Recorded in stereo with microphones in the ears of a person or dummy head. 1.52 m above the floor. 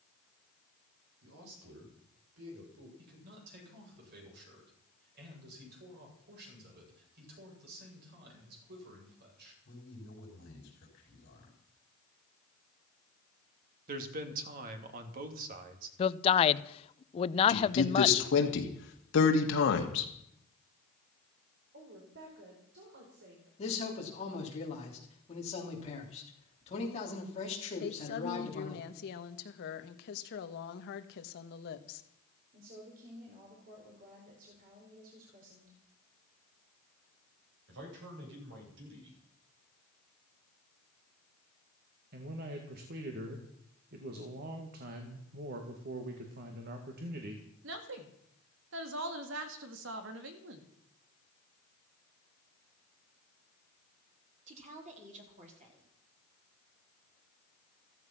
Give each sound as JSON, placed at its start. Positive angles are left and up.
{"t": 1.2, "sound": "a man speaking", "side_deg": -90, "distance_m": 6.5}
{"t": 3.0, "sound": "a man speaking", "side_deg": -60, "distance_m": 8.5}
{"t": 9.7, "sound": "a man speaking", "side_deg": 55, "distance_m": 6.0}
{"t": 13.9, "sound": "a man speaking", "side_deg": -50, "distance_m": 2.5}
{"t": 16.0, "sound": "a man speaking", "side_deg": 35, "distance_m": 0.7}
{"t": 17.5, "sound": "a man speaking", "side_deg": 65, "distance_m": 2.5}
{"t": 21.7, "sound": "a woman speaking", "side_deg": -65, "distance_m": 4.0}
{"t": 23.6, "sound": "a man speaking", "side_deg": 35, "distance_m": 3.5}
{"t": 27.8, "sound": "a woman speaking", "side_deg": 60, "distance_m": 1.4}
{"t": 32.5, "sound": "a woman speaking", "side_deg": -55, "distance_m": 4.5}
{"t": 37.7, "sound": "a man speaking", "side_deg": -75, "distance_m": 8.0}
{"t": 42.1, "sound": "a man speaking", "side_deg": -60, "distance_m": 2.0}
{"t": 47.6, "sound": "a woman speaking", "side_deg": -70, "distance_m": 2.0}
{"t": 54.5, "sound": "a woman speaking", "side_deg": -45, "distance_m": 4.0}